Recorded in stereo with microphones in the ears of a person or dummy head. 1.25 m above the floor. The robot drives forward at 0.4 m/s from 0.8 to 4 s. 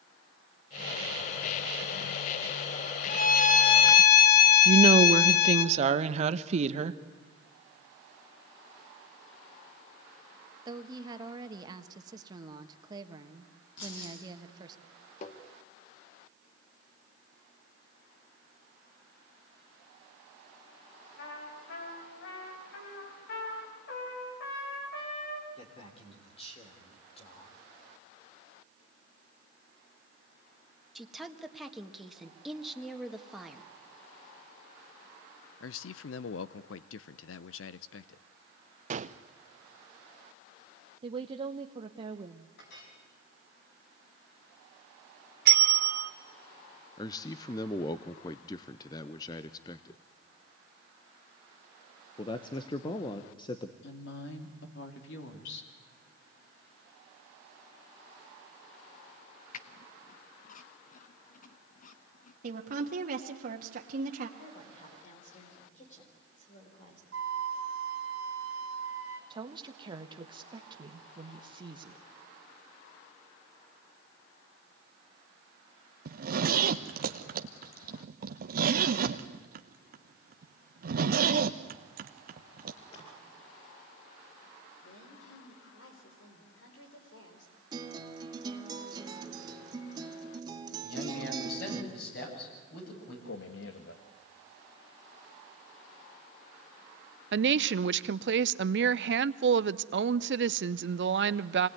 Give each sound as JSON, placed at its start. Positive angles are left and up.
{"t": 3.1, "sound": "a violin", "side_deg": 50, "distance_m": 1.7}
{"t": 4.7, "sound": "a woman speaking", "side_deg": -40, "distance_m": 0.9}
{"t": 10.7, "sound": "a woman speaking", "side_deg": -25, "distance_m": 1.4}
{"t": 13.8, "sound": "keys jangling", "side_deg": 85, "distance_m": 8.5}
{"t": 15.2, "sound": "tapping", "side_deg": 45, "distance_m": 1.7}
{"t": 21.2, "sound": "a trumpet", "side_deg": 70, "distance_m": 4.0}
{"t": 25.6, "sound": "a man speaking", "side_deg": 35, "distance_m": 3.5}
{"t": 30.9, "sound": "a woman speaking", "side_deg": 0, "distance_m": 1.7}
{"t": 35.6, "sound": "a man speaking", "side_deg": 75, "distance_m": 0.6}
{"t": 38.9, "sound": "a gunshot", "side_deg": -35, "distance_m": 0.7}
{"t": 41.0, "sound": "a woman speaking", "side_deg": -25, "distance_m": 0.9}
{"t": 42.6, "sound": "a clink", "side_deg": 70, "distance_m": 6.5}
{"t": 45.5, "sound": "a bell", "side_deg": -65, "distance_m": 2.0}
{"t": 47.0, "sound": "a man speaking", "side_deg": 20, "distance_m": 0.6}
{"t": 52.2, "sound": "a man speaking", "side_deg": 25, "distance_m": 1.0}
{"t": 53.8, "sound": "a woman speaking", "side_deg": 70, "distance_m": 3.5}
{"t": 59.5, "sound": "a squeak", "side_deg": 50, "distance_m": 0.8}
{"t": 62.4, "sound": "a woman speaking", "side_deg": -55, "distance_m": 1.5}
{"t": 64.4, "sound": "a woman speaking", "side_deg": 45, "distance_m": 4.0}
{"t": 67.1, "sound": "a flute", "side_deg": -85, "distance_m": 3.0}
{"t": 69.3, "sound": "a woman speaking", "side_deg": -25, "distance_m": 1.3}
{"t": 76.0, "sound": "a zipper", "side_deg": -50, "distance_m": 1.0}
{"t": 82.8, "sound": "a splash", "side_deg": 40, "distance_m": 8.5}
{"t": 84.8, "sound": "a woman speaking", "side_deg": 75, "distance_m": 4.5}
{"t": 87.7, "sound": "a guitar", "side_deg": -20, "distance_m": 2.0}
{"t": 90.8, "sound": "a man speaking", "side_deg": 60, "distance_m": 9.5}
{"t": 93.2, "sound": "a man speaking", "side_deg": 70, "distance_m": 1.5}
{"t": 97.3, "sound": "a woman speaking", "side_deg": -55, "distance_m": 0.6}